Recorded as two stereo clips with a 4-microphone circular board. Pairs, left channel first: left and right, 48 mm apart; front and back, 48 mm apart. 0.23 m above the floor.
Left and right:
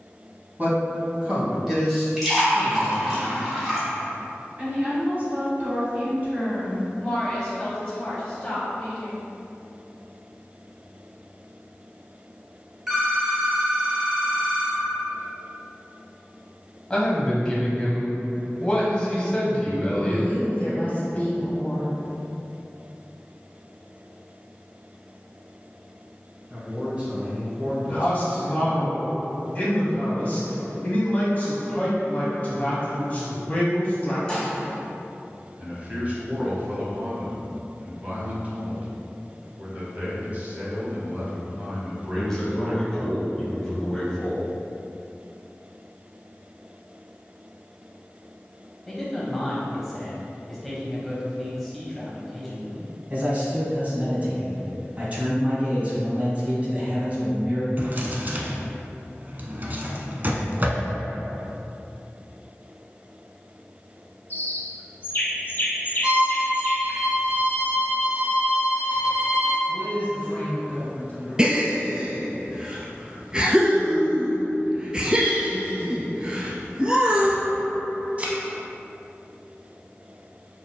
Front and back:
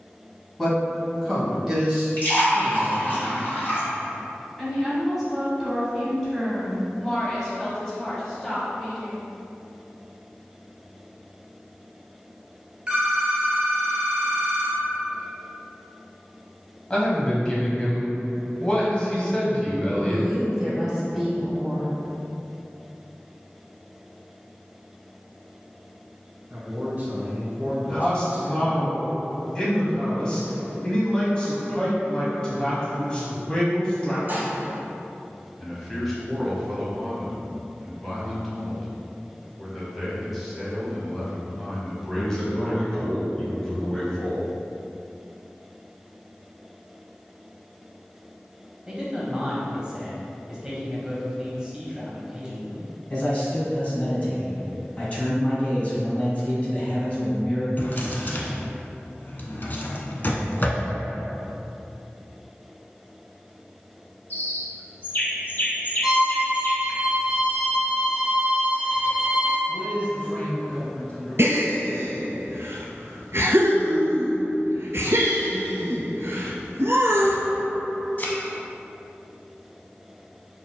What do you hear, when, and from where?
0.6 s a man speaking: 70° right, 1.6 m; by 3.2 s 135° left, 1.8 m
2.2 s a splash: 10° right, 1.9 m
4.6 s a woman speaking: 95° right, 1.8 m
7.0 s a woman speaking: 60° left, 0.9 m
12.9 s a phone ringing: 155° right, 1.0 m
16.9 s a man speaking: 45° left, 1.0 m
20.0 s a woman speaking: 110° left, 1.2 m
26.5 s a man speaking: 150° right, 1.5 m
27.9 s a man speaking: 60° left, 1.4 m
34.3 s dishes clattering: 160° left, 1.2 m
35.6 s a man speaking: 80° right, 1.1 m
42.1 s a man speaking: 45° left, 1.0 m
48.9 s a man speaking: 175° left, 0.9 m
53.1 s a man speaking: 45° right, 1.3 m
57.8 s a drawer: 40° right, 0.5 m
64.3 s a bird: 45° left, 0.7 m
66.0 s a violin: 120° right, 1.1 m
69.7 s a man speaking: 45° left, 1.4 m
71.4 s a gasp: 160° right, 0.6 m
78.2 s a thud: 35° right, 0.6 m